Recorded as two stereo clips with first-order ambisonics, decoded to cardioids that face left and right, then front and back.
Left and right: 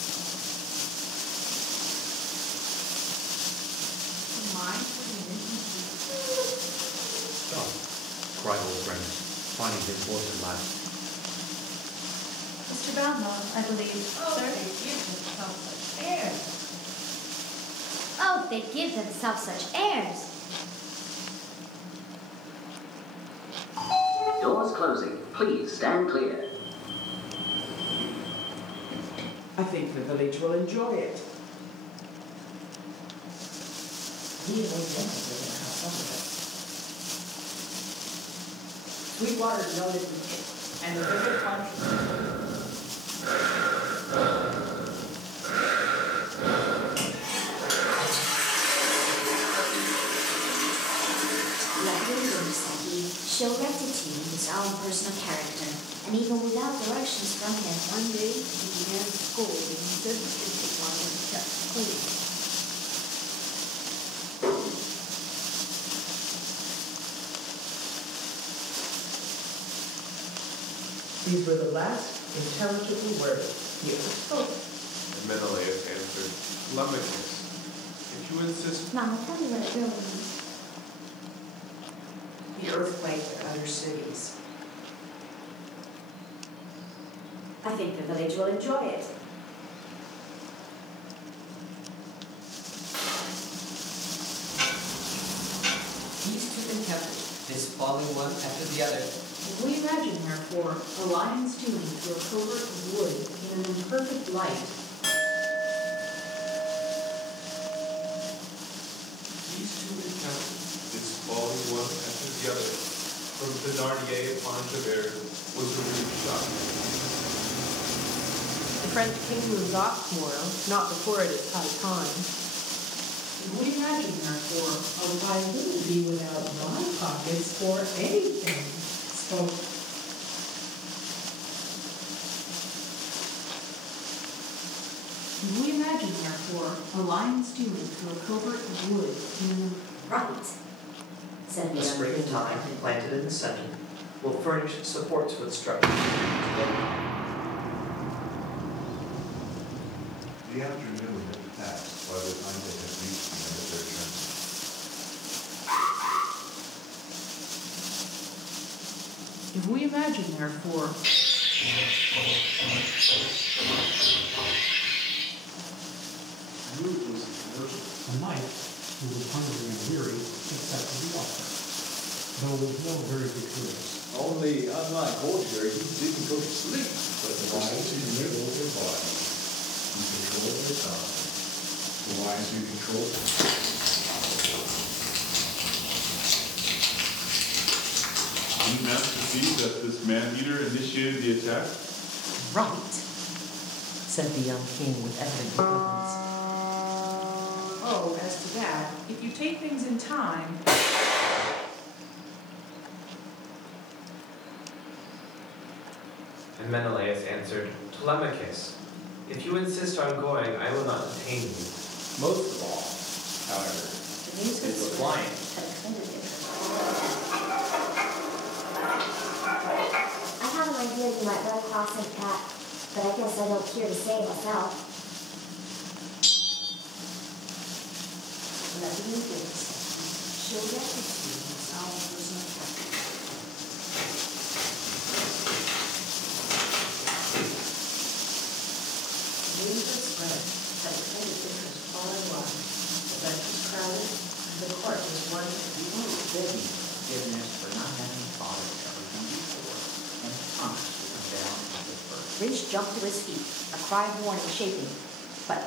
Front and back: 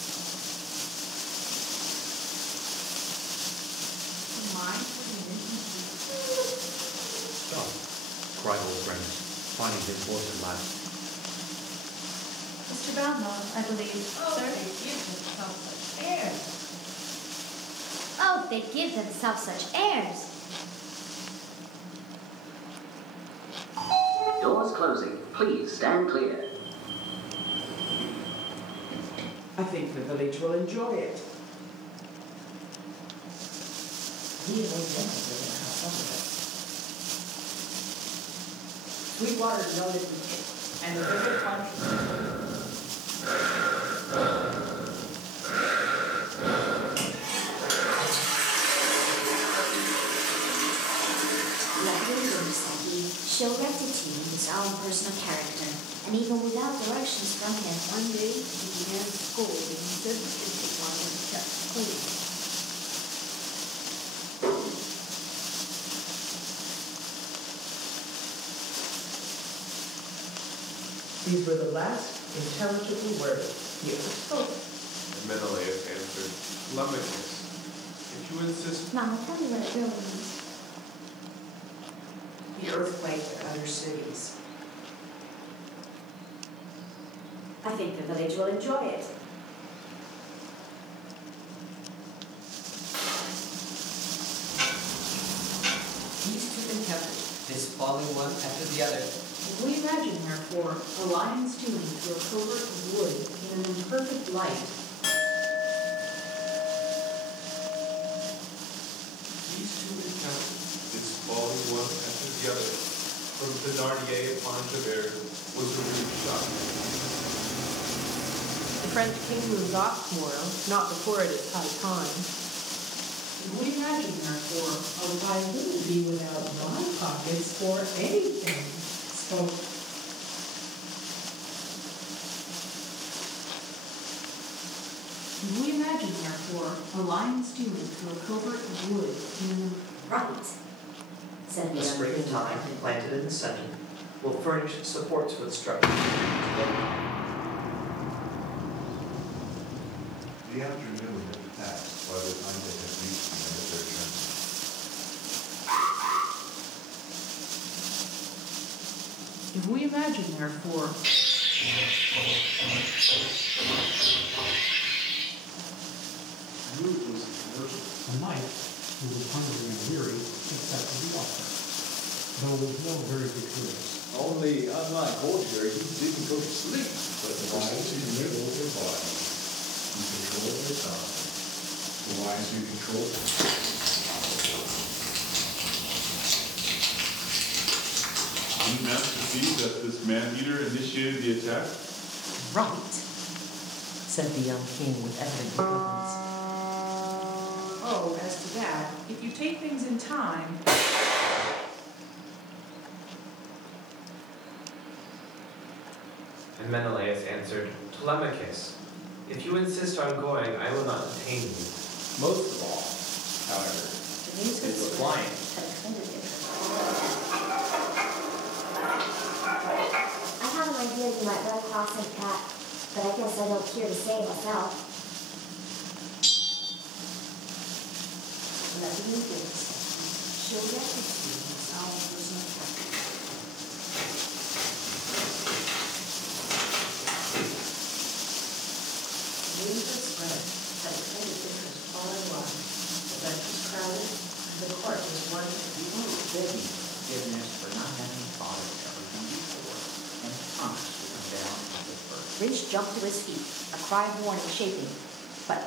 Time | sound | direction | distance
4.3 | a woman speaking | 170° right | 0.6 m
6.1 | laughter | 170° left | 0.8 m
7.4 | a man speaking | 160° right | 0.7 m
12.7 | a woman speaking | 115° left | 1.0 m
14.2 | a woman speaking | 5° left | 1.3 m
18.2 | a woman speaking | 165° right | 0.8 m
23.8 | a sliding door | 155° left | 0.6 m
29.6 | a woman speaking | 85° left | 0.7 m
34.4 | a woman speaking | 155° left | 2.5 m
39.1 | a man speaking | 160° left | 1.9 m
40.7 | breathing | 120° right | 0.6 m
47.0 | a toilet flushing | 175° right | 1.3 m
51.8 | a woman speaking | 165° right | 1.0 m
57.9 | a woman speaking | 30° left | 0.6 m
64.4 | dishes clattering | 140° left | 1.9 m
71.2 | a woman speaking | 115° right | 1.3 m
75.1 | a man speaking | 80° left | 0.9 m
78.9 | a woman speaking | 155° right | 0.9 m
82.6 | a woman speaking | 150° left | 2.5 m
87.6 | a woman speaking | 130° left | 2.5 m
92.9 | a gunshot | 155° right | 1.2 m
94.5 | ticking | 165° right | 1.2 m
96.2 | a man speaking | 115° right | 1.4 m
99.5 | a woman speaking | 145° left | 2 m
105.0 | a clink | 20° left | 0.8 m
109.5 | a man speaking | 155° left | 1.9 m
115.8 | a hiss | 120° right | 0.9 m
118.8 | a woman speaking | 150° left | 0.5 m
123.4 | a woman speaking | 110° left | 2.5 m
125.2 | a woman speaking | 155° left | 2 m
128.5 | a finger snap | 120° left | 2 m
135.4 | a woman speaking | 75° left | 1.7 m
140.0 | a woman speaking | 150° left | 1.5 m
141.8 | a man speaking | 140° left | 2.5 m
145.8 | an explosion | 35° right | 0.6 m
150.4 | a man speaking | 135° left | 2 m
155.7 | an alarm | 160° left | 2 m
159.5 | a woman speaking | 45° left | 0.6 m
161.0 | a bird | 125° left | 2 m
166.7 | a man speaking | 160° right | 0.9 m
168.1 | a man speaking | 45° right | 0.9 m
174.1 | a man speaking | 10° left | 0.9 m
177.3 | a man speaking | 160° left | 2 m
183.1 | crumpling | 115° left | 1.3 m
188.6 | a man speaking | 120° left | 1.1 m
192.4 | a woman speaking | 25° left | 0.6 m
195.6 | a piano | 110° left | 0.5 m
197.8 | a woman speaking | 115° left | 1.1 m
200.7 | an explosion | 145° left | 2.5 m
206.6 | a man speaking | 135° left | 2.5 m
212.2 | a man speaking | 25° right | 1.1 m
214.3 | a woman speaking | 135° right | 0.9 m
216.4 | dishes clattering | 145° left | 2.5 m
220.4 | a woman speaking | 125° left | 1.7 m
226.2 | a bell | 90° left | 1.8 m
228.7 | a woman speaking | 175° left | 0.9 m
232.8 | scissors | 90° left | 1.7 m
239.5 | a woman speaking | 115° left | 2.5 m
245.7 | a man speaking | 145° right | 0.9 m
252.4 | a woman speaking | 175° right | 0.8 m